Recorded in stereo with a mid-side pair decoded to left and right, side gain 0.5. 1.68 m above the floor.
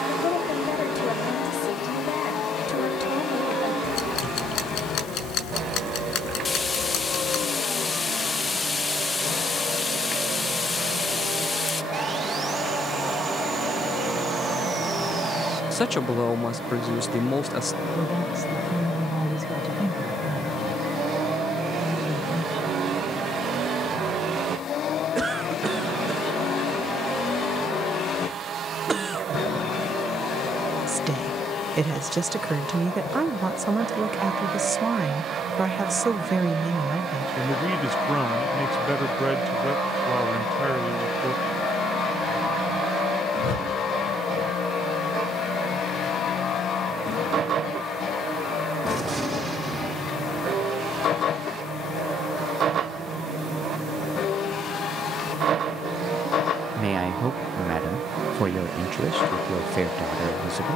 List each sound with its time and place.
0.1 s a woman speaking: 60° left, 4.5 m
3.8 s ticking: 70° left, 6.5 m
6.5 s frying: 30° left, 0.8 m
11.9 s sawing: 35° right, 3 m
15.7 s a man speaking: 25° left, 0.8 m
17.9 s a woman speaking: 5° right, 1.3 m
25.1 s a cough: 30° right, 1.0 m
30.9 s a woman speaking: 25° right, 1.2 m
37.4 s a man speaking: 10° right, 0.7 m
43.4 s a whoosh: 70° left, 6.5 m
48.8 s a gunshot: 30° right, 3.5 m
56.8 s a man speaking: 35° right, 0.6 m